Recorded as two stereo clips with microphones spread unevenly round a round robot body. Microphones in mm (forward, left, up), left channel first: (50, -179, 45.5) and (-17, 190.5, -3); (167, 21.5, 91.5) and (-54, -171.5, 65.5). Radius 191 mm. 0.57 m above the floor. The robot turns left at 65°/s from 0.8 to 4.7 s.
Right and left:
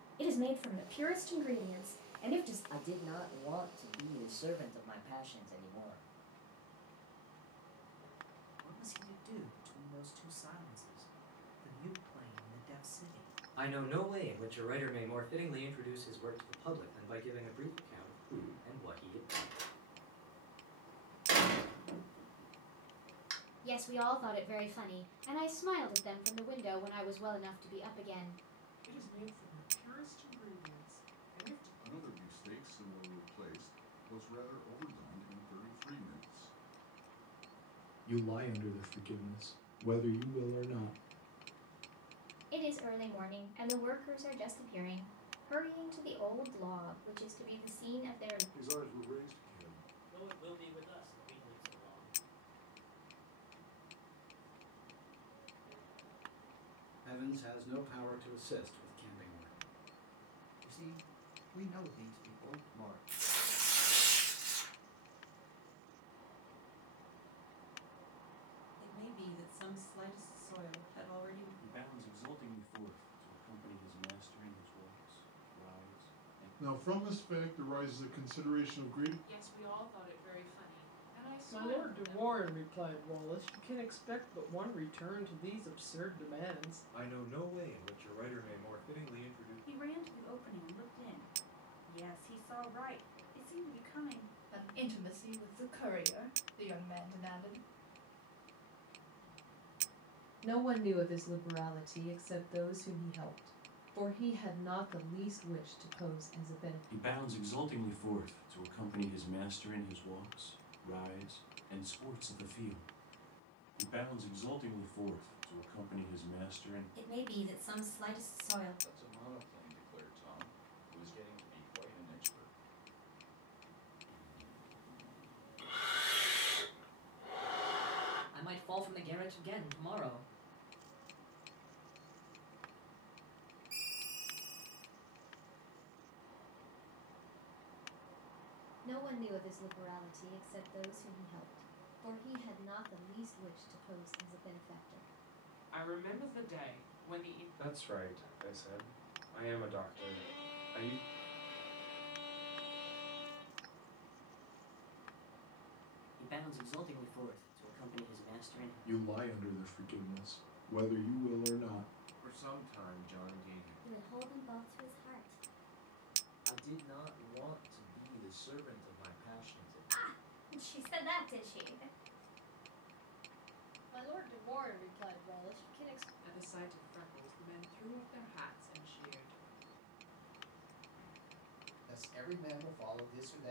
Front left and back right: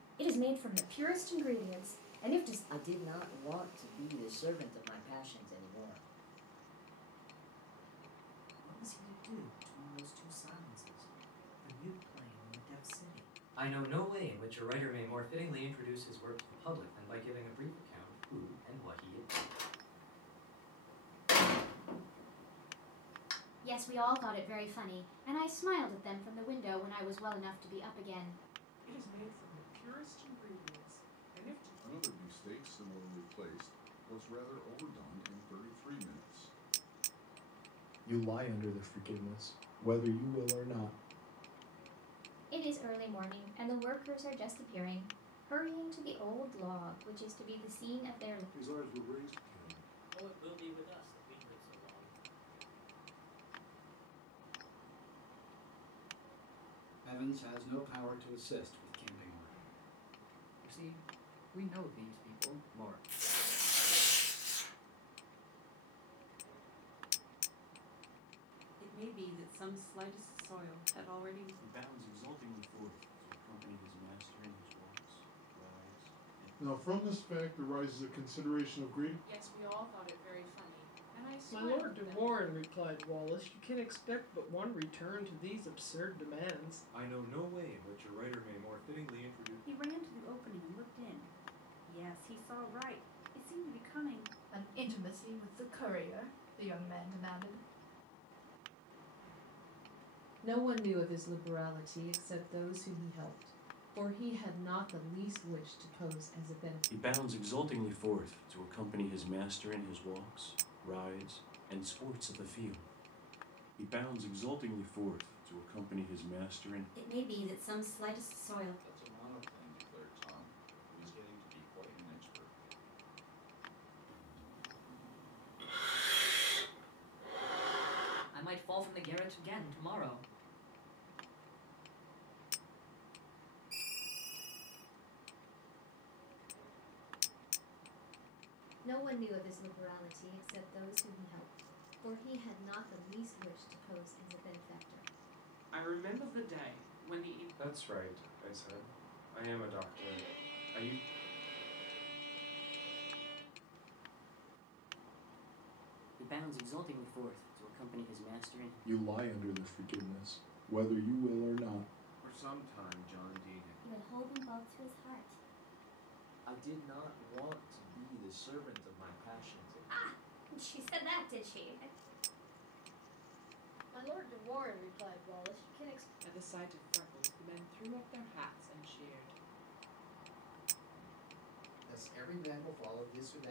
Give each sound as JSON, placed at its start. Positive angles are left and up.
{"t": 0.2, "sound": "a woman speaking", "azimuth_deg": -155, "distance_m": 0.7}
{"t": 2.7, "sound": "a man speaking", "azimuth_deg": -150, "distance_m": 0.7}
{"t": 8.6, "sound": "a man speaking", "azimuth_deg": 105, "distance_m": 0.9}
{"t": 13.6, "sound": "a man speaking", "azimuth_deg": 150, "distance_m": 1.4}
{"t": 19.3, "sound": "a door slam", "azimuth_deg": 45, "distance_m": 0.9}
{"t": 23.6, "sound": "a woman speaking", "azimuth_deg": -45, "distance_m": 1.4}
{"t": 28.9, "sound": "a woman speaking", "azimuth_deg": -135, "distance_m": 1.0}
{"t": 31.8, "sound": "a man speaking", "azimuth_deg": -25, "distance_m": 0.9}
{"t": 38.1, "sound": "a man speaking", "azimuth_deg": -40, "distance_m": 0.9}
{"t": 42.5, "sound": "a woman speaking", "azimuth_deg": 120, "distance_m": 1.3}
{"t": 48.5, "sound": "a man speaking", "azimuth_deg": 5, "distance_m": 0.8}
{"t": 50.1, "sound": "a man speaking", "azimuth_deg": 180, "distance_m": 1.1}
{"t": 57.0, "sound": "a man speaking", "azimuth_deg": 0, "distance_m": 1.4}
{"t": 60.6, "sound": "a man speaking", "azimuth_deg": -60, "distance_m": 0.8}
{"t": 63.1, "sound": "tearing paper", "azimuth_deg": 90, "distance_m": 1.0}
{"t": 68.8, "sound": "a woman speaking", "azimuth_deg": -75, "distance_m": 0.9}
{"t": 71.6, "sound": "a man speaking", "azimuth_deg": -175, "distance_m": 0.9}
{"t": 76.6, "sound": "a man speaking", "azimuth_deg": 125, "distance_m": 0.8}
{"t": 79.2, "sound": "a woman speaking", "azimuth_deg": -120, "distance_m": 0.9}
{"t": 81.5, "sound": "a woman speaking", "azimuth_deg": 15, "distance_m": 0.7}
{"t": 86.9, "sound": "a man speaking", "azimuth_deg": -145, "distance_m": 0.6}
{"t": 89.7, "sound": "a woman speaking", "azimuth_deg": -65, "distance_m": 0.8}
{"t": 94.5, "sound": "a woman speaking", "azimuth_deg": 120, "distance_m": 1.5}
{"t": 100.4, "sound": "a woman speaking", "azimuth_deg": 170, "distance_m": 0.6}
{"t": 106.9, "sound": "a man speaking", "azimuth_deg": -60, "distance_m": 0.9}
{"t": 113.8, "sound": "a man speaking", "azimuth_deg": -75, "distance_m": 0.6}
{"t": 117.0, "sound": "a woman speaking", "azimuth_deg": 95, "distance_m": 1.7}
{"t": 118.8, "sound": "a man speaking", "azimuth_deg": 165, "distance_m": 1.3}
{"t": 124.1, "sound": "breathing", "azimuth_deg": -90, "distance_m": 1.0}
{"t": 128.3, "sound": "a man speaking", "azimuth_deg": 50, "distance_m": 0.9}
{"t": 133.7, "sound": "a ringtone", "azimuth_deg": 155, "distance_m": 1.1}
{"t": 138.8, "sound": "a woman speaking", "azimuth_deg": 50, "distance_m": 0.7}
{"t": 145.7, "sound": "a woman speaking", "azimuth_deg": -115, "distance_m": 0.8}
{"t": 147.6, "sound": "a man speaking", "azimuth_deg": -155, "distance_m": 1.2}
{"t": 149.9, "sound": "a violin", "azimuth_deg": -75, "distance_m": 0.7}
{"t": 156.2, "sound": "a man speaking", "azimuth_deg": -75, "distance_m": 0.7}
{"t": 158.8, "sound": "a man speaking", "azimuth_deg": -95, "distance_m": 0.6}
{"t": 162.2, "sound": "a man speaking", "azimuth_deg": 100, "distance_m": 0.8}
{"t": 163.8, "sound": "a woman speaking", "azimuth_deg": -30, "distance_m": 1.1}
{"t": 166.5, "sound": "a man speaking", "azimuth_deg": -140, "distance_m": 1.0}
{"t": 169.9, "sound": "a woman speaking", "azimuth_deg": -155, "distance_m": 1.0}
{"t": 173.9, "sound": "a woman speaking", "azimuth_deg": 140, "distance_m": 1.0}
{"t": 176.2, "sound": "a woman speaking", "azimuth_deg": -100, "distance_m": 0.7}
{"t": 181.9, "sound": "a man speaking", "azimuth_deg": 105, "distance_m": 1.3}